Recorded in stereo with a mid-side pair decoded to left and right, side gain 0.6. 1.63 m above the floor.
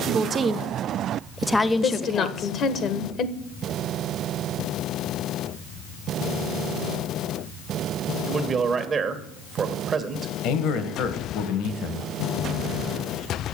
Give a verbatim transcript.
fourteen. Italian sugar cakes. This did not content him. It would be all right there for the present. Anger and thirst were beneath him.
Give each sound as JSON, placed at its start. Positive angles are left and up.
{"t": 0.1, "sound": "a woman speaking", "azimuth_deg": -45, "distance_m": 0.9}
{"t": 1.8, "sound": "a woman speaking", "azimuth_deg": 45, "distance_m": 1.3}
{"t": 8.3, "sound": "a man speaking", "azimuth_deg": -35, "distance_m": 1.5}
{"t": 10.4, "sound": "a man speaking", "azimuth_deg": 65, "distance_m": 1.9}